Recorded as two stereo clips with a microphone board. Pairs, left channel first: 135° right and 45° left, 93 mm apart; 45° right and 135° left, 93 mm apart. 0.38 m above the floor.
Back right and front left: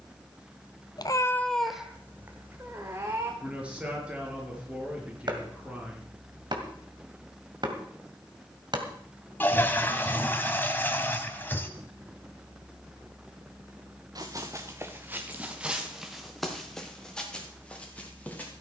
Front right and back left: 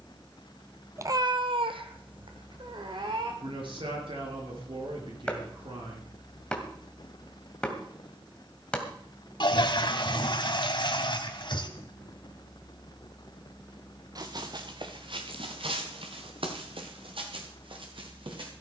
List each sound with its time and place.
1.0 s a cat meowing: 170° right, 0.9 m; by 3.3 s 105° left, 3.5 m
3.4 s a man speaking: 125° left, 5.5 m
5.3 s chopping: 30° left, 2 m
9.4 s a toilet flushing: 70° right, 1.4 m
14.2 s running footsteps: 90° left, 2 m; by 18.5 s 155° left, 4.5 m